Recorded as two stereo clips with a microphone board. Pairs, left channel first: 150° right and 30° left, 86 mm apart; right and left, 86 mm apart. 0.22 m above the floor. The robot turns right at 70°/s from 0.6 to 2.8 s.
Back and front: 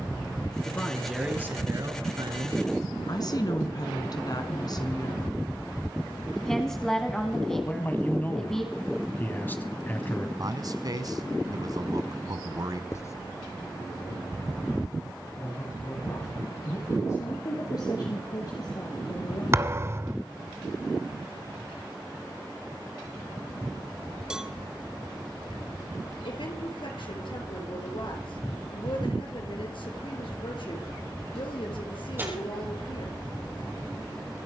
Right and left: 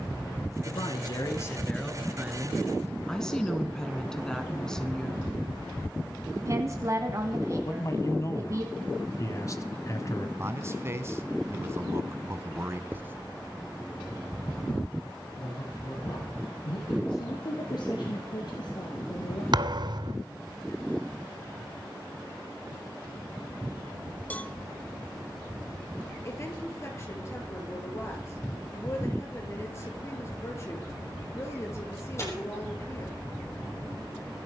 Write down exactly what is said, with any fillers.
Goodbye, Jerry, said Darrell, finally. I see no impediment to that, Monseigneur. Pen splattered on the paper. What might you know? Repeat, he asked, after... On his face, there was a look of worried pity. Something the procession approached the stop for a while. If any reflection tempered or relaxed, were the heaven and its supremest virtue, billions of the sea would all appear.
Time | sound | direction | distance
0.7 | a man speaking | 90° right | 3 m
3.1 | a woman speaking | 170° right | 2.5 m
6.3 | a woman speaking | 125° left | 1.5 m
7.7 | a man speaking | 100° right | 1.5 m
10.4 | a man speaking | 40° left | 1.5 m
12.9 | writing | 155° left | 1.1 m
15.3 | a man speaking | 110° right | 9 m
17.2 | a woman speaking | 115° right | 3 m
19.5 | a thud | 80° left | 0.7 m
24.3 | a cowbell | 40° right | 0.9 m
26.2 | a woman speaking | 145° right | 4 m
32.2 | tearing paper | 35° right | 7 m